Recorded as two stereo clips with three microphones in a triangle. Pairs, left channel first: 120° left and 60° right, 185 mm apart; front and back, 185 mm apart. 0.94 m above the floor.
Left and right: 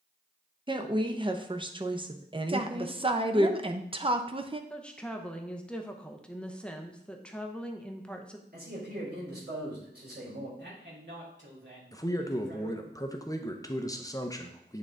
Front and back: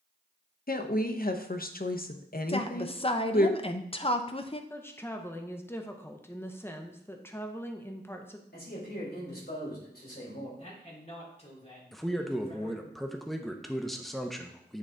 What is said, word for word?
Can't we have first choice of Sat anything? beside him We're and talked with him. Such traveling is difficult in the sense that traveling in parts of As he appeared indisposed to say more, That and not till then If we are to did avoid a Vernon. perfectly gratuitous assumption, we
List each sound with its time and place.
0.7 s a woman speaking: 5° right, 0.7 m
2.5 s a woman speaking: 30° right, 0.5 m
4.7 s a woman speaking: 50° left, 0.7 m
8.5 s a man speaking: 30° right, 3.5 m
10.6 s a man speaking: 55° right, 2.5 m
11.9 s a man speaking: 90° left, 0.7 m